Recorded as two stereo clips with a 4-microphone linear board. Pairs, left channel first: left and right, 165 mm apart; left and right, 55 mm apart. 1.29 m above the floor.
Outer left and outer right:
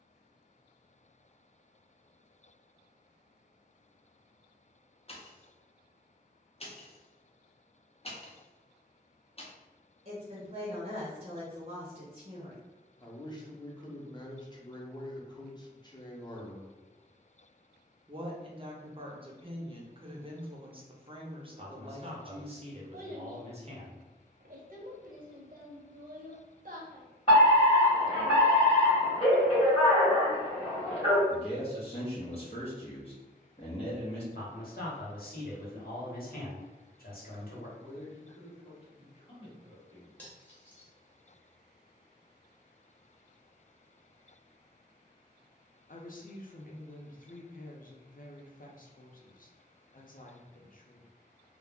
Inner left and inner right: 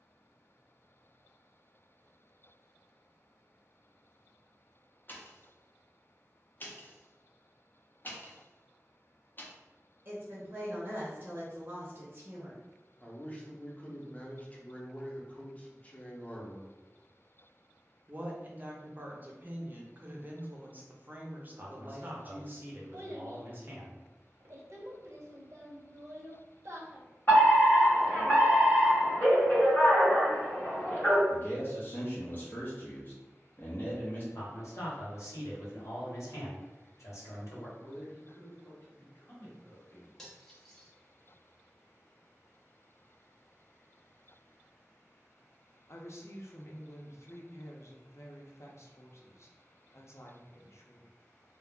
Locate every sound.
5.1 s a pop: 35° left (ahead or behind), 0.5 m
10.1 s a woman speaking: 35° right (ahead or behind), 0.8 m
13.0 s a man speaking: 25° left (ahead or behind), 0.6 m
18.1 s a woman speaking: 30° right (ahead or behind), 0.6 m
21.6 s a man speaking: 40° right (ahead or behind), 0.6 m
22.9 s a child speaking: 55° right (ahead or behind), 0.7 m
27.3 s a fire alarm: 35° left (ahead or behind), 1.5 m
31.3 s a man speaking: 35° left (ahead or behind), 0.8 m
34.3 s a man speaking: 65° left (ahead or behind), 1.0 m
37.8 s a man speaking: 40° left (ahead or behind), 1.3 m
40.2 s cutlery clinking: 10° left (ahead or behind), 0.8 m
45.9 s a woman speaking: 55° left (ahead or behind), 0.5 m